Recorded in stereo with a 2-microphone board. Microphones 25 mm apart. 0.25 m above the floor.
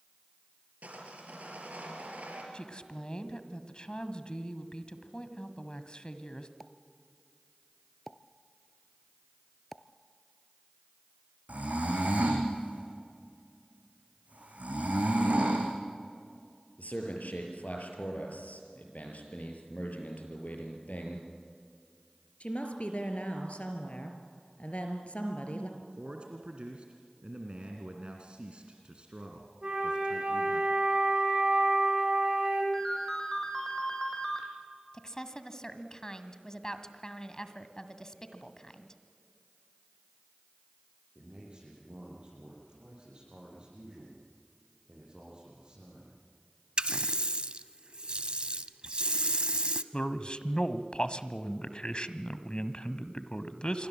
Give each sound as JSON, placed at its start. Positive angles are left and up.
{"t": 0.8, "sound": "sawing", "side_deg": -75, "distance_m": 5.5}
{"t": 2.5, "sound": "a woman speaking", "side_deg": 40, "distance_m": 1.8}
{"t": 6.6, "sound": "a pop", "side_deg": 10, "distance_m": 0.7}
{"t": 11.5, "sound": "snoring", "side_deg": -70, "distance_m": 5.0}
{"t": 16.8, "sound": "a man speaking", "side_deg": 75, "distance_m": 5.5}
{"t": 22.4, "sound": "a woman speaking", "side_deg": 55, "distance_m": 4.0}
{"t": 25.8, "sound": "a man speaking", "side_deg": -45, "distance_m": 2.5}
{"t": 29.6, "sound": "a flute", "side_deg": -40, "distance_m": 6.5}
{"t": 32.7, "sound": "a ringtone", "side_deg": 15, "distance_m": 4.5}
{"t": 34.9, "sound": "a woman speaking", "side_deg": 25, "distance_m": 1.8}
{"t": 41.1, "sound": "a man speaking", "side_deg": -35, "distance_m": 7.5}
{"t": 46.8, "sound": "a running tap", "side_deg": -45, "distance_m": 0.9}
{"t": 49.9, "sound": "a man speaking", "side_deg": 40, "distance_m": 1.2}